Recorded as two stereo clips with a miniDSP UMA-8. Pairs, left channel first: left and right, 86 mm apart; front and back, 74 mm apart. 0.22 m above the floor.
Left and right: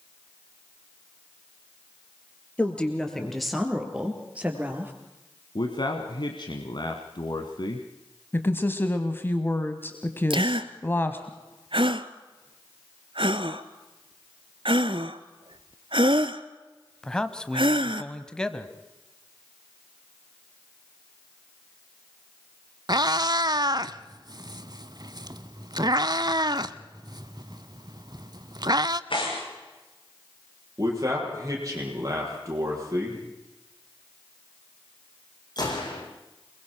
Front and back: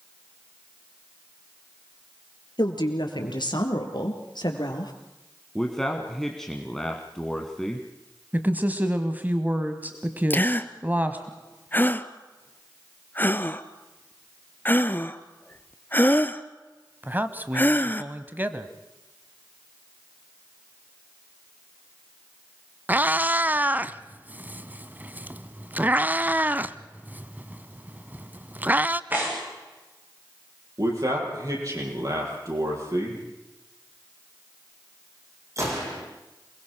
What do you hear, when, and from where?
2.6 s a woman speaking: 15° left, 3.5 m; by 4.9 s 25° right, 4 m
5.5 s a man speaking: 85° left, 1.5 m
8.3 s a woman speaking: 135° left, 1.1 m
10.3 s a gasp: 65° right, 0.8 m
17.0 s a man speaking: 160° left, 1.0 m
22.9 s a cat meowing: 115° right, 0.6 m
29.1 s tearing paper: 115° left, 6 m
30.8 s a man speaking: 145° right, 7.5 m
35.6 s a gunshot: 130° left, 5.5 m